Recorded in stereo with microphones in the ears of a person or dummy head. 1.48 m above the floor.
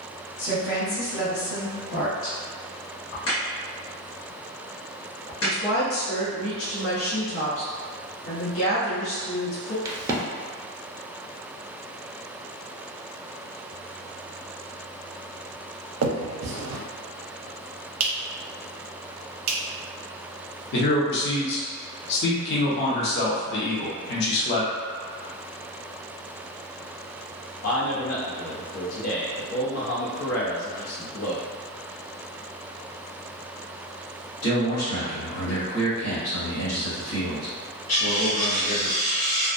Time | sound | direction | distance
0.4 | a woman speaking | 55° left (ahead or behind) | 1.7 m
3.1 | a crack | 65° left (ahead or behind) | 0.9 m
5.4 | a woman speaking | 70° left (ahead or behind) | 0.8 m
9.8 | a crack | 25° right (ahead or behind) | 0.5 m
16.0 | a finger snap | 85° right | 0.6 m
20.7 | a man speaking | 55° left (ahead or behind) | 0.7 m
27.6 | a man speaking | 85° left | 0.7 m
34.4 | a man speaking | 80° left | 1.2 m
37.9 | cutlery clinking | 45° left (ahead or behind) | 1.4 m